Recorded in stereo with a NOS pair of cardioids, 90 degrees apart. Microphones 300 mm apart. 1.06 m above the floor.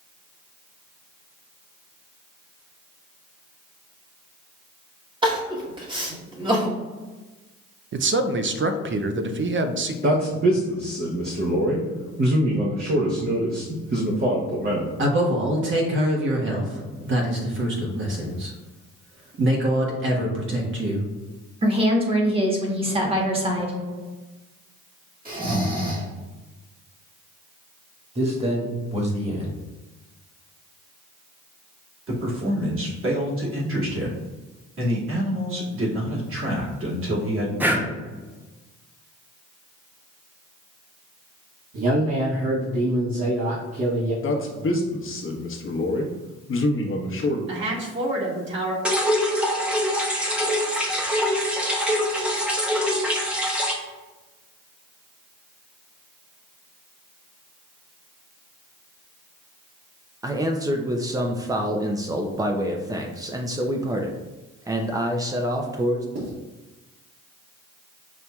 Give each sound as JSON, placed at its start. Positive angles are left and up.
{"t": 5.2, "sound": "crying", "azimuth_deg": -15, "distance_m": 1.2}
{"t": 7.9, "sound": "a man speaking", "azimuth_deg": -45, "distance_m": 0.5}
{"t": 10.0, "sound": "a man speaking", "azimuth_deg": -35, "distance_m": 0.9}
{"t": 15.0, "sound": "a man speaking", "azimuth_deg": -45, "distance_m": 1.1}
{"t": 21.6, "sound": "a woman speaking", "azimuth_deg": -20, "distance_m": 1.4}
{"t": 25.2, "sound": "snoring", "azimuth_deg": -30, "distance_m": 1.8}
{"t": 28.1, "sound": "a man speaking", "azimuth_deg": -20, "distance_m": 1.6}
{"t": 32.1, "sound": "a man speaking", "azimuth_deg": -50, "distance_m": 2.0}
{"t": 37.6, "sound": "breathing", "azimuth_deg": -5, "distance_m": 0.6}
{"t": 41.7, "sound": "a man speaking", "azimuth_deg": -55, "distance_m": 1.5}
{"t": 44.2, "sound": "a man speaking", "azimuth_deg": 45, "distance_m": 1.0}
{"t": 47.5, "sound": "a woman speaking", "azimuth_deg": -40, "distance_m": 1.8}
{"t": 48.9, "sound": "dripping", "azimuth_deg": -5, "distance_m": 0.8}
{"t": 60.2, "sound": "a man speaking", "azimuth_deg": -15, "distance_m": 0.5}
{"t": 66.2, "sound": "writing", "azimuth_deg": -65, "distance_m": 1.7}